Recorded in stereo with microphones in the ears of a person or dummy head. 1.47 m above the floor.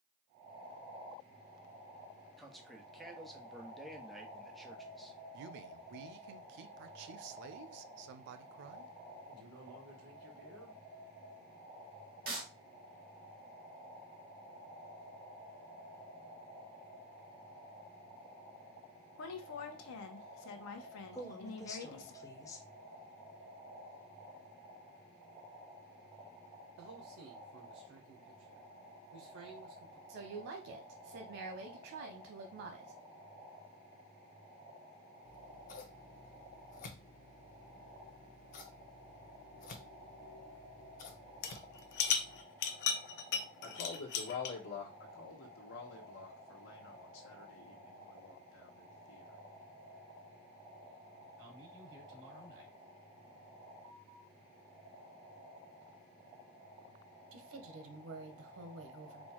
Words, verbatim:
Consecrated candles have burned day and night in the churches. You mean we can keep our chief slaves? Somebody cried. You no longer drink your beer? twenty-four ten, said my friend Go on in a very dis- please. The whole scene formed a striking picture, whose frame was complete. So you like it, said Merriwig, trying to look modest. I called it the Raleigh block. I called it the Raleigh block for Leno on Saturday evening when we walked down to the theater. I'll meet you here tomorrow night. She fidgeted and worried the whole way over.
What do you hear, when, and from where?
2.4 s a man speaking: centre (ahead or behind), 1.1 m
5.3 s a man speaking: 70° right (ahead or behind), 0.5 m
9.3 s a man speaking: 65° right (ahead or behind), 2 m
12.3 s a clap: 50° right (ahead or behind), 2.5 m
19.2 s a woman speaking: 75° left (ahead or behind), 1.0 m
21.1 s a woman speaking: 20° left (ahead or behind), 1.2 m
26.8 s a man speaking: 75° right (ahead or behind), 0.8 m
30.1 s a woman speaking: 65° right (ahead or behind), 0.7 m
35.2 s scissors: 40° left (ahead or behind), 0.8 m
41.4 s a rattle: 60° left (ahead or behind), 0.6 m
43.6 s a man speaking: 65° left (ahead or behind), 1.3 m
45.0 s a man speaking: 75° left (ahead or behind), 1.4 m
51.4 s a man speaking: 25° right (ahead or behind), 3 m
57.3 s a woman speaking: 75° right (ahead or behind), 1.0 m